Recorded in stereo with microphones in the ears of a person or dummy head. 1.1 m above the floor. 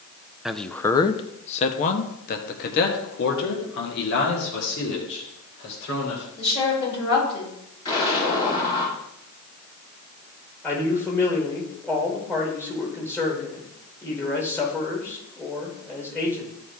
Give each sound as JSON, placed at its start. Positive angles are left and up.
{"t": 0.5, "sound": "a man speaking", "side_deg": 0, "distance_m": 0.6}
{"t": 6.4, "sound": "a woman speaking", "side_deg": 35, "distance_m": 5.5}
{"t": 7.8, "sound": "an explosion", "side_deg": 25, "distance_m": 4.0}
{"t": 10.6, "sound": "a man speaking", "side_deg": 20, "distance_m": 4.5}